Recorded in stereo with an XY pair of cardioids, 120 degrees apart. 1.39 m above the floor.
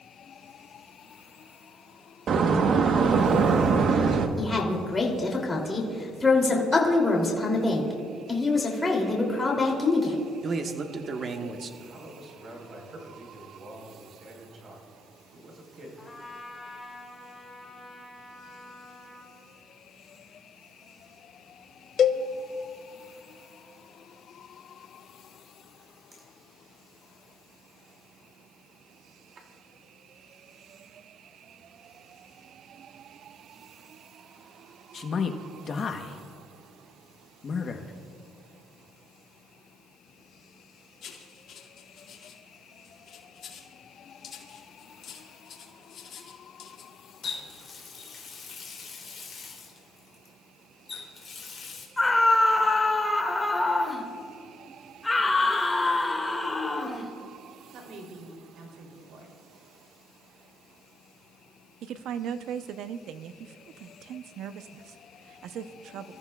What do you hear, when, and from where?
2.3 s a door slam: 50° right, 1.2 m
4.4 s a woman speaking: 20° left, 3 m
10.4 s a man speaking: 35° right, 1.2 m
11.8 s a man speaking: 40° right, 4.5 m
16.0 s a trumpet: 10° left, 4 m
22.0 s a cowbell: 55° left, 0.8 m
26.1 s a finger snap: 15° right, 6 m
29.4 s a drawer: 40° right, 2.5 m
34.9 s a man speaking: 40° left, 1.1 m
41.0 s writing: 55° left, 2.5 m
47.2 s a running tap: 40° left, 3.5 m
52.0 s a scream: 15° left, 2 m
57.7 s a woman speaking: 65° right, 3.5 m
61.8 s a woman speaking: 65° right, 0.7 m